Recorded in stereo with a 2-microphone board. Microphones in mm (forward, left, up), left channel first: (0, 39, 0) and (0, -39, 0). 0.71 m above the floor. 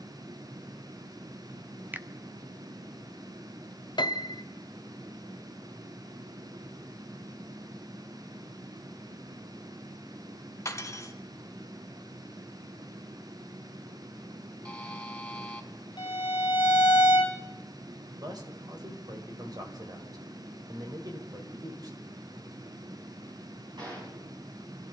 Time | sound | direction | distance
1.9 | a finger snap | 20° right (ahead or behind) | 0.5 m
4.0 | a piano | 75° left (ahead or behind) | 0.6 m
10.7 | cutlery clinking | 40° left (ahead or behind) | 1.2 m
14.7 | a buzzer | 10° left (ahead or behind) | 1.5 m
16.0 | a violin | 65° left (ahead or behind) | 1.5 m
18.2 | a man speaking | 60° right (ahead or behind) | 2.5 m
23.8 | a gunshot | 70° right (ahead or behind) | 5.5 m